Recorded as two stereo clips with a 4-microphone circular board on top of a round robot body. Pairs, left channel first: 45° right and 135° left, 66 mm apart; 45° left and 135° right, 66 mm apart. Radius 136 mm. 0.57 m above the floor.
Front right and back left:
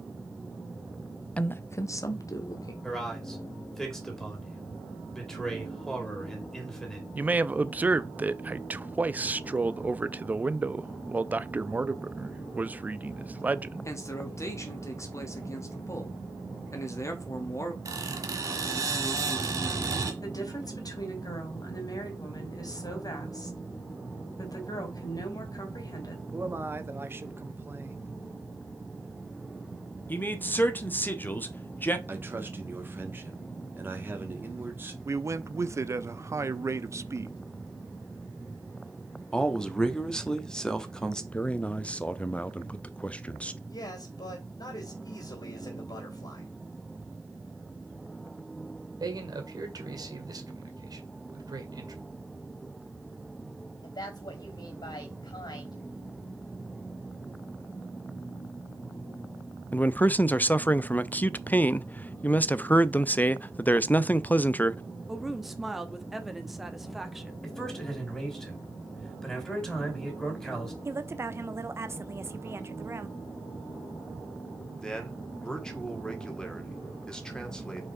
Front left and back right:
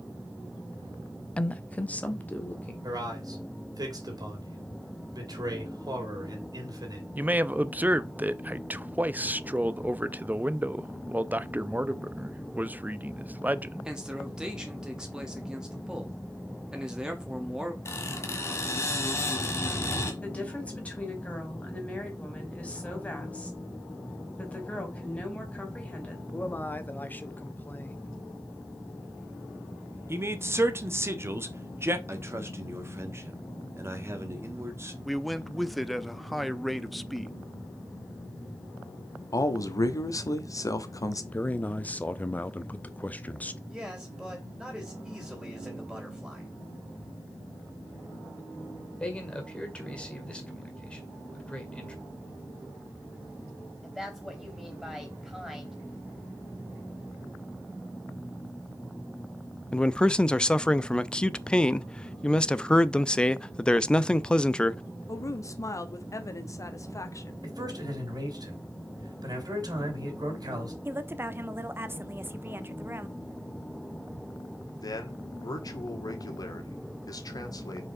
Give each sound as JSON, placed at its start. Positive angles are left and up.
{"t": 1.4, "sound": "a woman speaking", "azimuth_deg": -5, "distance_m": 0.7}
{"t": 2.8, "sound": "a man speaking", "azimuth_deg": -130, "distance_m": 3.0}
{"t": 7.2, "sound": "a man speaking", "azimuth_deg": 180, "distance_m": 0.7}
{"t": 13.8, "sound": "a man speaking", "azimuth_deg": -60, "distance_m": 1.8}
{"t": 17.9, "sound": "a squeak", "azimuth_deg": 95, "distance_m": 1.7}
{"t": 20.2, "sound": "a woman speaking", "azimuth_deg": -25, "distance_m": 2.5}
{"t": 26.3, "sound": "a man speaking", "azimuth_deg": 95, "distance_m": 1.3}
{"t": 30.1, "sound": "a man speaking", "azimuth_deg": -95, "distance_m": 1.4}
{"t": 32.1, "sound": "a man speaking", "azimuth_deg": -175, "distance_m": 1.9}
{"t": 35.0, "sound": "a man speaking", "azimuth_deg": 135, "distance_m": 0.8}
{"t": 39.3, "sound": "a man speaking", "azimuth_deg": 35, "distance_m": 1.2}
{"t": 41.3, "sound": "a man speaking", "azimuth_deg": 5, "distance_m": 0.6}
{"t": 43.7, "sound": "a man speaking", "azimuth_deg": -50, "distance_m": 3.0}
{"t": 49.0, "sound": "a man speaking", "azimuth_deg": 120, "distance_m": 2.0}
{"t": 53.8, "sound": "a woman speaking", "azimuth_deg": -45, "distance_m": 3.0}
{"t": 59.7, "sound": "a man speaking", "azimuth_deg": -15, "distance_m": 0.6}
{"t": 65.1, "sound": "a woman speaking", "azimuth_deg": 50, "distance_m": 1.3}
{"t": 67.4, "sound": "a man speaking", "azimuth_deg": -130, "distance_m": 3.5}
{"t": 70.8, "sound": "a woman speaking", "azimuth_deg": 175, "distance_m": 1.1}
{"t": 74.8, "sound": "a man speaking", "azimuth_deg": 35, "distance_m": 1.9}